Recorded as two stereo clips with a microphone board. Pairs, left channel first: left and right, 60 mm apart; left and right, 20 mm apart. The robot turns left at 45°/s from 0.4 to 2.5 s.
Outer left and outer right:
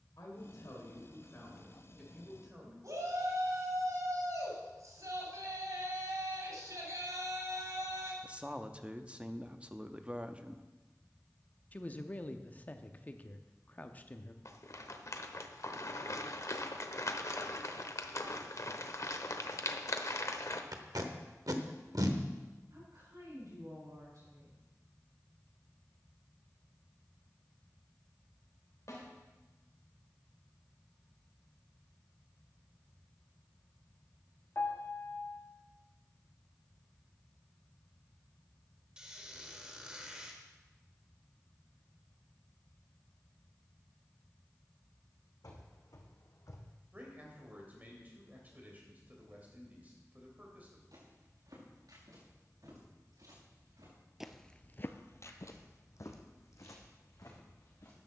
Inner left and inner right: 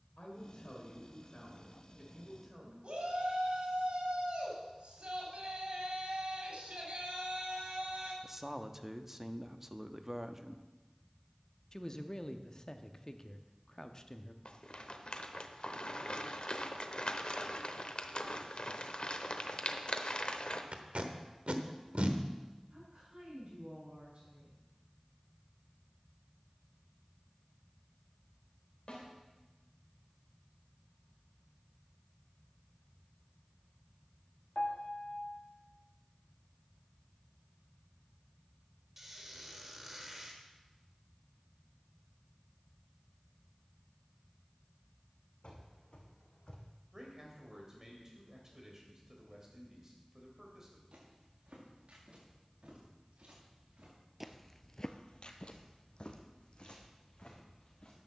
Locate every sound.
0.2 s a woman speaking: 75° left, 2 m; by 2.7 s 20° right, 2 m
2.8 s a shout: 65° right (ahead or behind), 3.5 m
8.2 s a man speaking: 20° right (ahead or behind), 0.6 m
11.7 s a man speaking: 30° left (ahead or behind), 0.7 m
14.4 s a rattle: 60° left (ahead or behind), 0.8 m
20.7 s tape being pulled: 80° right, 0.9 m
22.7 s a woman speaking: 70° right (ahead or behind), 5.5 m
28.9 s a snare drum: 60° left (ahead or behind), 2.5 m
34.5 s a piano: 40° left (ahead or behind), 1.5 m
39.0 s a squeak: 15° right (ahead or behind), 1.6 m
45.4 s running footsteps: 75° left (ahead or behind), 2.5 m; by 46.6 s 60° left (ahead or behind), 1.8 m
46.9 s a man speaking: 25° right (ahead or behind), 3 m
50.9 s footsteps: 80° right, 4.5 m; by 53.9 s 85° right, 6.5 m
54.2 s footsteps: 10° right (ahead or behind), 0.7 m; by 57.9 s 55° left (ahead or behind), 3.5 m